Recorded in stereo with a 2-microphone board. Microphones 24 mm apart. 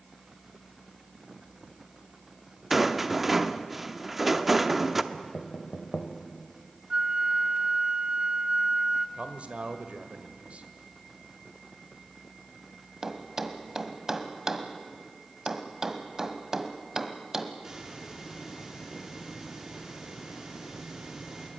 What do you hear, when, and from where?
2.7 s a rattle: 10° right (ahead or behind), 0.9 m
5.1 s knocking: 70° left (ahead or behind), 1.5 m
6.9 s a flute: 40° right (ahead or behind), 1.0 m
9.2 s a man speaking: 65° right (ahead or behind), 1.7 m
13.0 s a thud: 20° right (ahead or behind), 1.5 m
17.6 s a hiss: 20° right (ahead or behind), 7 m